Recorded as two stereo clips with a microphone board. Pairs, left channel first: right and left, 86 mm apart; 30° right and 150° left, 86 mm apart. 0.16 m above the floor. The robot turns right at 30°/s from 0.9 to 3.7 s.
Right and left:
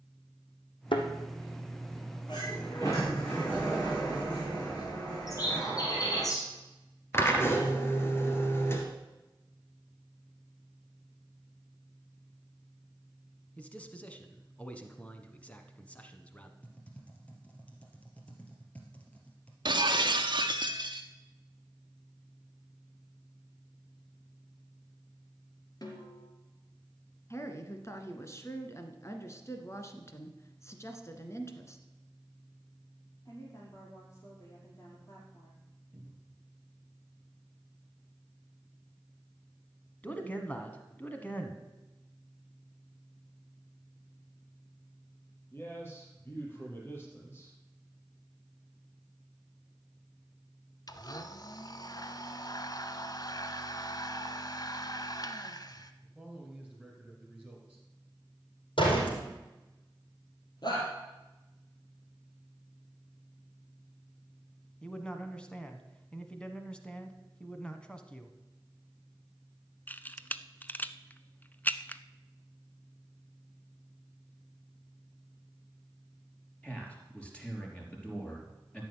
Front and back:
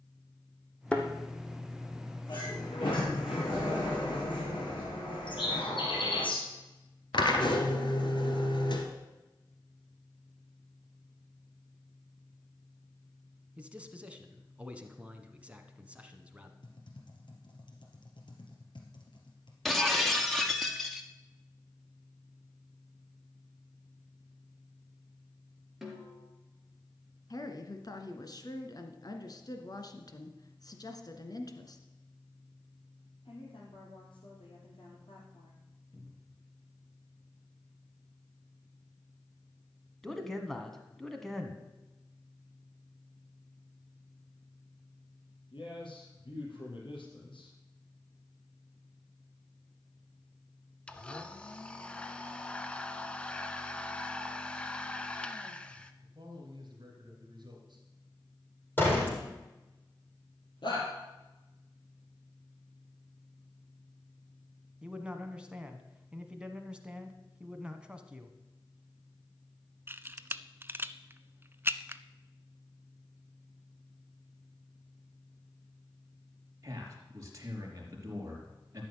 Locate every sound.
0.9 s a thud: 110° right, 1.8 m; by 1.1 s 105° right, 1.8 m
2.3 s a sliding door: 55° right, 6 m; by 6.3 s 15° right, 6 m
5.3 s a bird: 45° right, 4 m
7.1 s a drill: 30° right, 1.9 m
13.6 s a man speaking: 150° right, 1.3 m
16.6 s typing on a keyboard: 15° right, 2.5 m
19.6 s breaking glass: 55° left, 1.5 m
25.8 s a snare drum: 125° right, 3 m
27.3 s a woman speaking: 45° right, 1.6 m
33.2 s a woman speaking: 35° right, 5 m
35.9 s a cupboard door: 15° left, 2.5 m
40.0 s a man speaking: 110° right, 1.5 m
45.5 s a man speaking: 25° right, 4.5 m
50.9 s a blender: 105° right, 0.8 m
56.0 s a man speaking: 175° left, 3 m
58.8 s a door slam: 100° right, 5 m
60.6 s a shout: 55° right, 3.5 m
64.8 s a man speaking: 150° right, 1.3 m
69.9 s a camera shutter: 155° right, 0.5 m
76.6 s a man speaking: 165° right, 3.5 m